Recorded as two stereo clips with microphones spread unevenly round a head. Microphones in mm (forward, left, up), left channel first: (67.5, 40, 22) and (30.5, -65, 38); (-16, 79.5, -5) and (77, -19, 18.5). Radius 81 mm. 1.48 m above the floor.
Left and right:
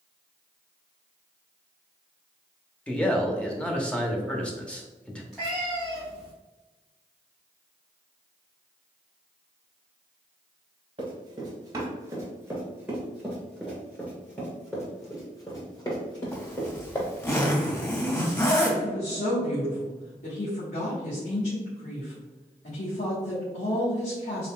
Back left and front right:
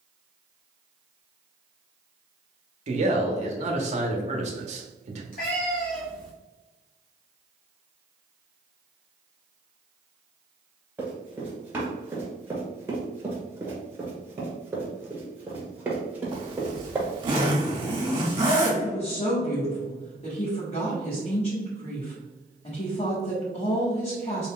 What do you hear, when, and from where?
2.9 s a man speaking: 10° right, 1.1 m
5.3 s a cat meowing: 165° left, 1.2 m
11.0 s running footsteps: 110° right, 1.9 m; by 17.3 s 25° left, 2.5 m
16.3 s a zipper: 10° left, 2.0 m
18.8 s a woman speaking: 85° left, 1.4 m